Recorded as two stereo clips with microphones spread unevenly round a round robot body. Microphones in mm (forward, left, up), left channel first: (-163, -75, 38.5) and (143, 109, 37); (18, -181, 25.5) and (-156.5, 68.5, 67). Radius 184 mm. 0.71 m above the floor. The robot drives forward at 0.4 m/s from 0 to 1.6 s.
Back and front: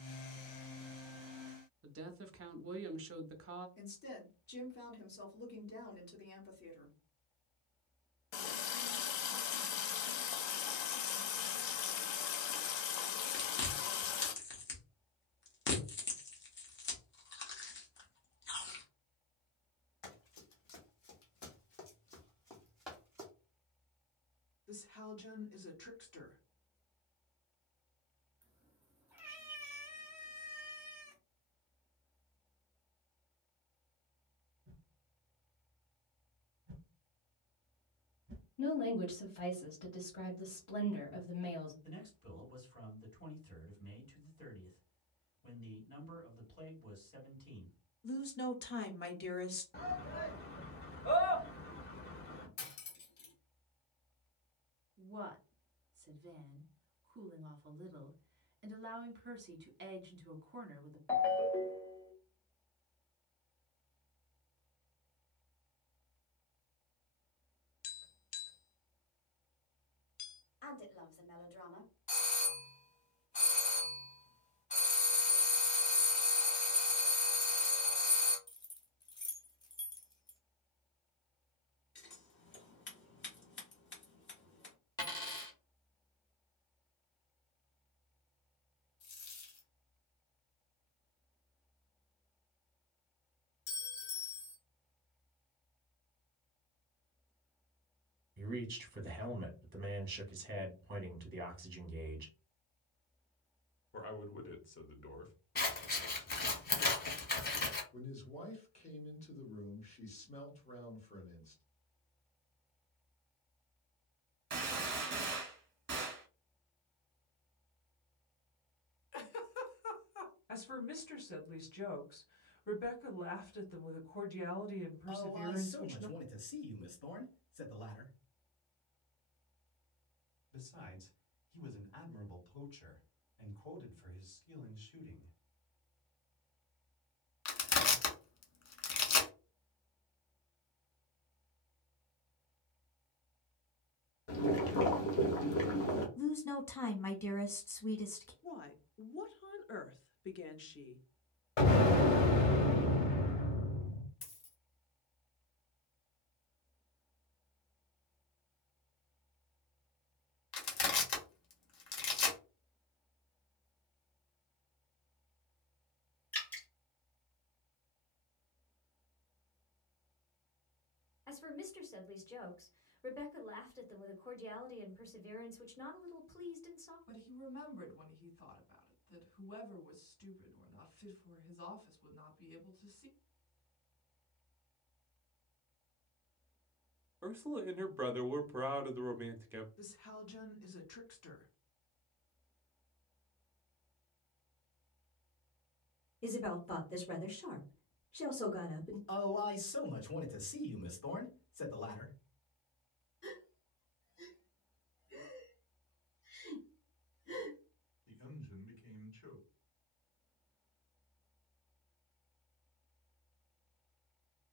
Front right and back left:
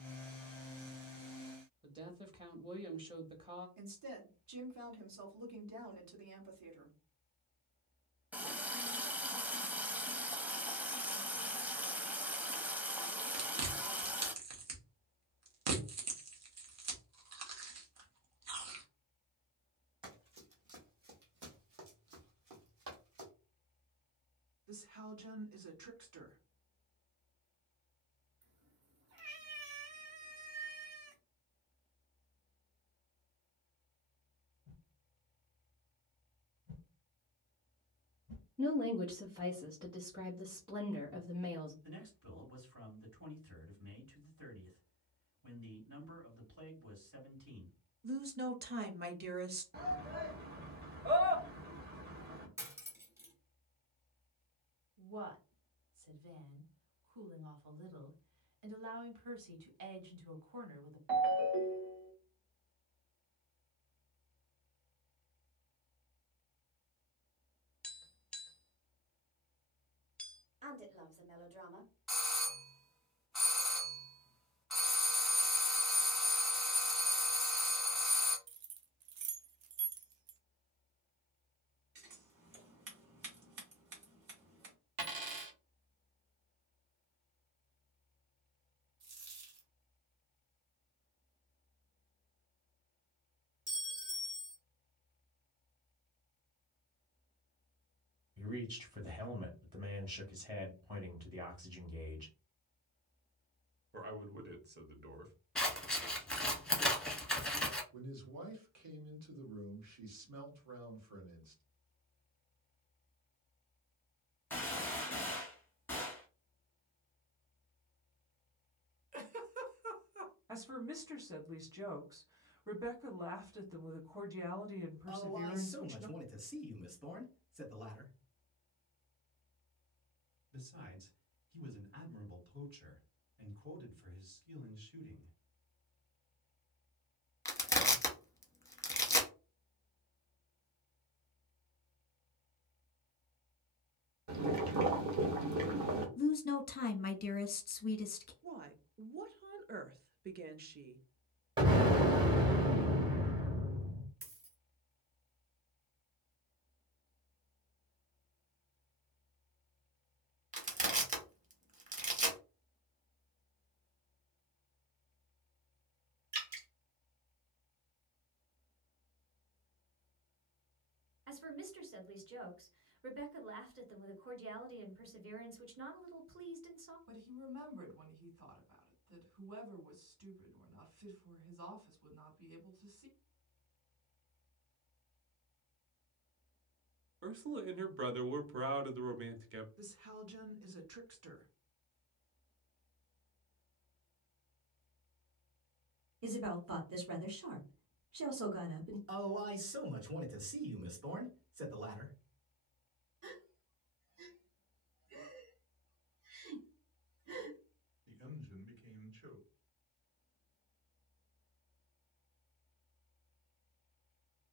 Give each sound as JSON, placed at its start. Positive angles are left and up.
{"t": 1.8, "sound": "a woman speaking", "azimuth_deg": 50, "distance_m": 0.6}
{"t": 3.8, "sound": "a woman speaking", "azimuth_deg": 150, "distance_m": 1.5}
{"t": 8.3, "sound": "a running tap", "azimuth_deg": -145, "distance_m": 0.6}
{"t": 13.3, "sound": "chewing", "azimuth_deg": 155, "distance_m": 1.0}
{"t": 20.0, "sound": "running footsteps", "azimuth_deg": -165, "distance_m": 1.7}
{"t": 24.7, "sound": "a woman speaking", "azimuth_deg": 155, "distance_m": 1.6}
{"t": 28.4, "sound": "a cat meowing", "azimuth_deg": 115, "distance_m": 1.1}
{"t": 34.7, "sound": "a whoosh", "azimuth_deg": 80, "distance_m": 0.7}
{"t": 38.6, "sound": "a woman speaking", "azimuth_deg": -160, "distance_m": 1.4}
{"t": 41.8, "sound": "a man speaking", "azimuth_deg": 155, "distance_m": 2.0}
{"t": 48.0, "sound": "a woman speaking", "azimuth_deg": 175, "distance_m": 0.8}
{"t": 49.7, "sound": "a shout", "azimuth_deg": 170, "distance_m": 1.1}
{"t": 52.6, "sound": "cutlery clinking", "azimuth_deg": -155, "distance_m": 1.3}
{"t": 55.0, "sound": "a woman speaking", "azimuth_deg": 90, "distance_m": 0.9}
{"t": 61.1, "sound": "a ringtone", "azimuth_deg": 130, "distance_m": 1.1}
{"t": 67.8, "sound": "tapping", "azimuth_deg": -130, "distance_m": 0.6}
{"t": 70.6, "sound": "a woman speaking", "azimuth_deg": -165, "distance_m": 1.6}
{"t": 72.1, "sound": "a doorbell", "azimuth_deg": -120, "distance_m": 0.8}
{"t": 78.5, "sound": "keys jangling", "azimuth_deg": 130, "distance_m": 0.6}
{"t": 82.0, "sound": "scissors", "azimuth_deg": 150, "distance_m": 1.6}
{"t": 85.0, "sound": "a dropped coin", "azimuth_deg": 130, "distance_m": 1.1}
{"t": 89.0, "sound": "a dropped coin", "azimuth_deg": 160, "distance_m": 1.0}
{"t": 93.7, "sound": "a clink", "azimuth_deg": -165, "distance_m": 1.4}
{"t": 98.4, "sound": "a man speaking", "azimuth_deg": 65, "distance_m": 0.8}
{"t": 103.9, "sound": "a man speaking", "azimuth_deg": 175, "distance_m": 1.0}
{"t": 105.5, "sound": "scissors", "azimuth_deg": -125, "distance_m": 1.0}
{"t": 107.9, "sound": "a man speaking", "azimuth_deg": 145, "distance_m": 1.4}
{"t": 114.5, "sound": "a gunshot", "azimuth_deg": 10, "distance_m": 0.9}
{"t": 119.1, "sound": "a giggle", "azimuth_deg": -175, "distance_m": 0.8}
{"t": 120.5, "sound": "a woman speaking", "azimuth_deg": -150, "distance_m": 1.1}
{"t": 125.1, "sound": "a man speaking", "azimuth_deg": -145, "distance_m": 1.6}
{"t": 130.5, "sound": "a man speaking", "azimuth_deg": 180, "distance_m": 1.8}
{"t": 137.4, "sound": "crushing", "azimuth_deg": -125, "distance_m": 0.9}
{"t": 144.3, "sound": "boiling", "azimuth_deg": 155, "distance_m": 0.9}
{"t": 146.2, "sound": "a woman speaking", "azimuth_deg": -70, "distance_m": 0.5}
{"t": 148.4, "sound": "a woman speaking", "azimuth_deg": 180, "distance_m": 0.5}
{"t": 151.6, "sound": "an explosion", "azimuth_deg": -160, "distance_m": 1.4}
{"t": 154.2, "sound": "a dropped coin", "azimuth_deg": 165, "distance_m": 2.0}
{"t": 160.5, "sound": "crushing", "azimuth_deg": -165, "distance_m": 1.2}
{"t": 166.3, "sound": "dripping", "azimuth_deg": 125, "distance_m": 1.3}
{"t": 171.3, "sound": "a woman speaking", "azimuth_deg": 135, "distance_m": 1.1}
{"t": 177.1, "sound": "a woman speaking", "azimuth_deg": 160, "distance_m": 2.5}
{"t": 187.2, "sound": "a man speaking", "azimuth_deg": 110, "distance_m": 0.6}
{"t": 189.8, "sound": "a woman speaking", "azimuth_deg": 165, "distance_m": 0.8}
{"t": 196.2, "sound": "a woman speaking", "azimuth_deg": 145, "distance_m": 1.1}
{"t": 199.1, "sound": "a man speaking", "azimuth_deg": 170, "distance_m": 1.6}
{"t": 203.2, "sound": "a gasp", "azimuth_deg": 150, "distance_m": 1.4}
{"t": 208.1, "sound": "a man speaking", "azimuth_deg": 180, "distance_m": 1.8}